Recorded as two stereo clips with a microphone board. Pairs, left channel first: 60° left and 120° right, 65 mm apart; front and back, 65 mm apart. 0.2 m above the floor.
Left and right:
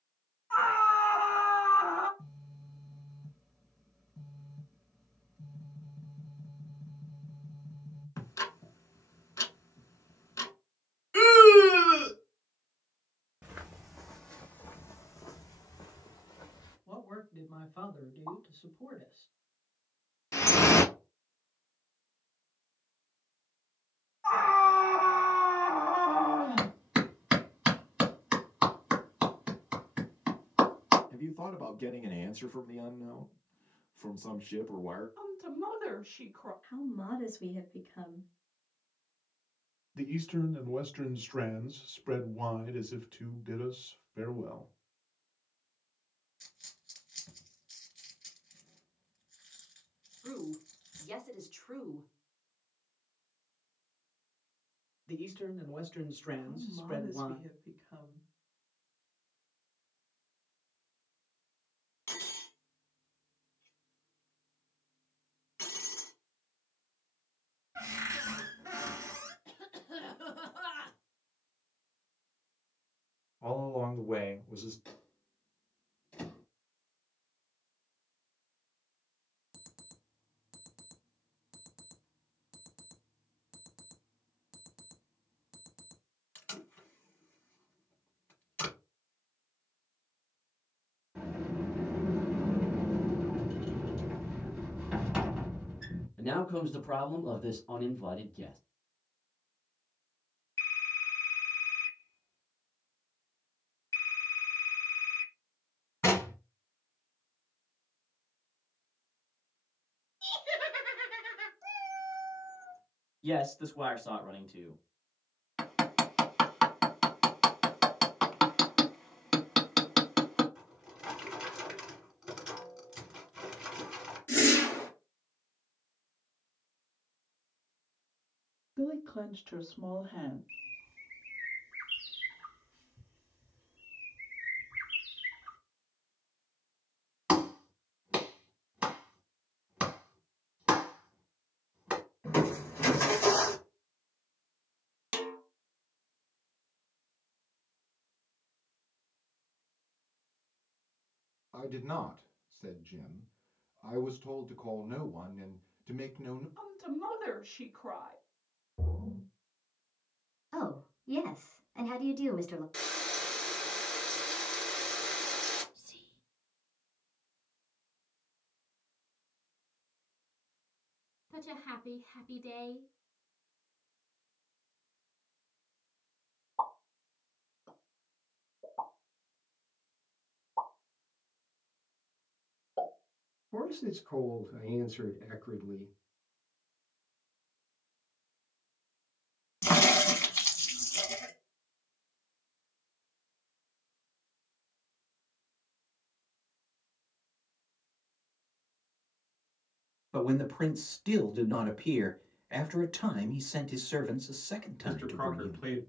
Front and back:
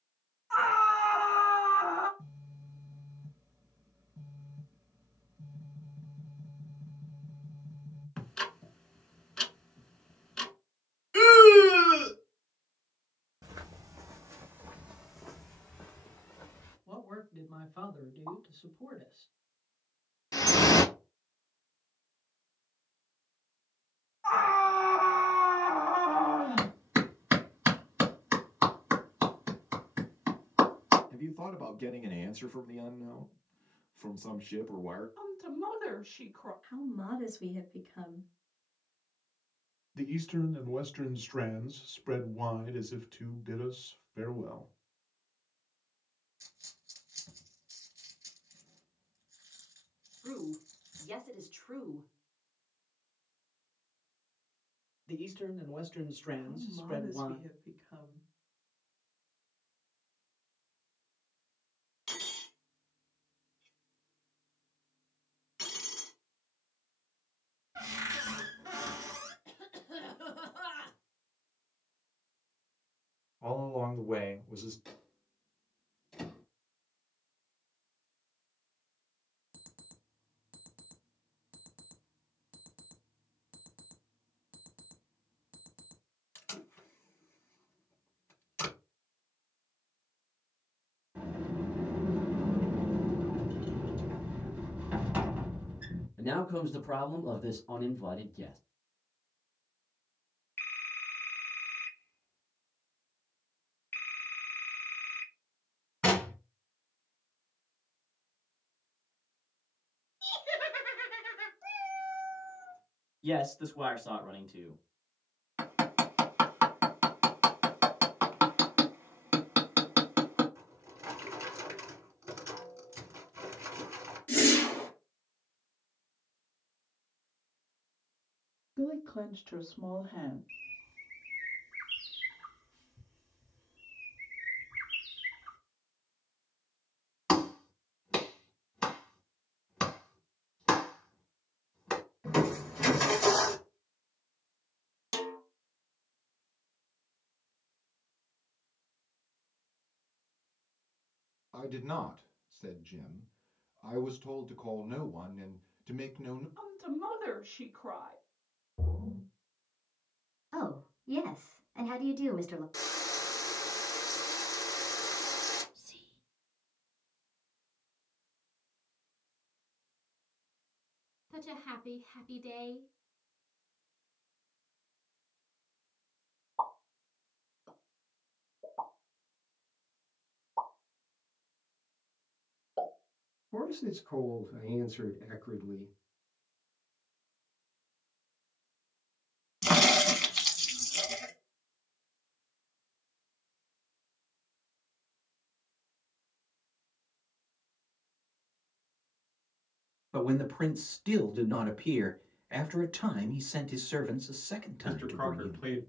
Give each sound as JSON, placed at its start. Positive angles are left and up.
{"t": 0.5, "sound": "a scream", "azimuth_deg": 95, "distance_m": 1.3}
{"t": 2.2, "sound": "a phone buzzing", "azimuth_deg": 145, "distance_m": 1.9}
{"t": 8.2, "sound": "ticking", "azimuth_deg": 80, "distance_m": 0.7}
{"t": 11.1, "sound": "a scream", "azimuth_deg": 45, "distance_m": 1.8}
{"t": 13.4, "sound": "footsteps", "azimuth_deg": 170, "distance_m": 0.9}
{"t": 16.9, "sound": "a man speaking", "azimuth_deg": 60, "distance_m": 1.4}
{"t": 18.3, "sound": "a pop", "azimuth_deg": -130, "distance_m": 0.6}
{"t": 20.3, "sound": "dripping", "azimuth_deg": 20, "distance_m": 0.6}
{"t": 24.2, "sound": "a scream", "azimuth_deg": 30, "distance_m": 1.2}
{"t": 26.6, "sound": "a clap", "azimuth_deg": 175, "distance_m": 1.4}
{"t": 31.1, "sound": "a man speaking", "azimuth_deg": 40, "distance_m": 1.0}
{"t": 35.2, "sound": "a woman speaking", "azimuth_deg": -85, "distance_m": 1.0}
{"t": 36.6, "sound": "a woman speaking", "azimuth_deg": 90, "distance_m": 1.7}
{"t": 40.0, "sound": "a man speaking", "azimuth_deg": -85, "distance_m": 1.0}
{"t": 46.4, "sound": "a dropped coin", "azimuth_deg": 150, "distance_m": 1.3}
{"t": 50.2, "sound": "a woman speaking", "azimuth_deg": 160, "distance_m": 1.5}
{"t": 55.1, "sound": "a man speaking", "azimuth_deg": 45, "distance_m": 1.6}
{"t": 56.4, "sound": "a woman speaking", "azimuth_deg": -145, "distance_m": 1.1}
{"t": 62.1, "sound": "cutlery clinking", "azimuth_deg": 85, "distance_m": 0.9}
{"t": 67.8, "sound": "a cupboard door", "azimuth_deg": -155, "distance_m": 0.8}
{"t": 69.5, "sound": "a cough", "azimuth_deg": 25, "distance_m": 1.1}
{"t": 73.4, "sound": "a man speaking", "azimuth_deg": 60, "distance_m": 1.8}
{"t": 74.8, "sound": "a microwave", "azimuth_deg": 70, "distance_m": 0.8}
{"t": 79.5, "sound": "an alarm clock", "azimuth_deg": 170, "distance_m": 0.5}
{"t": 86.3, "sound": "tape being pulled", "azimuth_deg": 20, "distance_m": 1.0}
{"t": 91.2, "sound": "a sliding door", "azimuth_deg": 175, "distance_m": 1.1}
{"t": 96.2, "sound": "a man speaking", "azimuth_deg": -5, "distance_m": 1.6}
{"t": 100.6, "sound": "a phone ringing", "azimuth_deg": 55, "distance_m": 1.2}
{"t": 106.0, "sound": "knocking", "azimuth_deg": 65, "distance_m": 1.6}
{"t": 110.2, "sound": "laughter", "azimuth_deg": 5, "distance_m": 1.2}
{"t": 111.6, "sound": "a cat meowing", "azimuth_deg": -120, "distance_m": 0.6}
{"t": 113.2, "sound": "a man speaking", "azimuth_deg": 115, "distance_m": 1.3}
{"t": 115.6, "sound": "hammering", "azimuth_deg": 145, "distance_m": 0.6}
{"t": 120.5, "sound": "a drawer", "azimuth_deg": 160, "distance_m": 1.1}
{"t": 124.3, "sound": "a whoosh", "azimuth_deg": 40, "distance_m": 1.5}
{"t": 128.8, "sound": "a woman speaking", "azimuth_deg": -50, "distance_m": 1.5}
{"t": 130.5, "sound": "a bird", "azimuth_deg": -75, "distance_m": 1.4}
{"t": 137.3, "sound": "a clap", "azimuth_deg": -65, "distance_m": 1.0}
{"t": 142.2, "sound": "crushing", "azimuth_deg": 80, "distance_m": 1.4}
{"t": 145.1, "sound": "a snare drum", "azimuth_deg": 170, "distance_m": 0.7}
{"t": 151.5, "sound": "a man speaking", "azimuth_deg": -125, "distance_m": 1.7}
{"t": 156.6, "sound": "a woman speaking", "azimuth_deg": 165, "distance_m": 1.4}
{"t": 158.8, "sound": "a splash", "azimuth_deg": -15, "distance_m": 1.1}
{"t": 160.5, "sound": "a woman speaking", "azimuth_deg": 130, "distance_m": 1.8}
{"t": 162.7, "sound": "frying", "azimuth_deg": -15, "distance_m": 0.9}
{"t": 165.7, "sound": "whispering", "azimuth_deg": -110, "distance_m": 1.0}
{"t": 171.3, "sound": "a woman speaking", "azimuth_deg": 70, "distance_m": 1.8}
{"t": 176.6, "sound": "a pop", "azimuth_deg": 95, "distance_m": 1.0}
{"t": 183.5, "sound": "a man speaking", "azimuth_deg": 0, "distance_m": 1.8}
{"t": 189.6, "sound": "a crack", "azimuth_deg": 80, "distance_m": 0.8}
{"t": 200.1, "sound": "a man speaking", "azimuth_deg": -175, "distance_m": 1.1}
{"t": 204.8, "sound": "a man speaking", "azimuth_deg": -15, "distance_m": 1.6}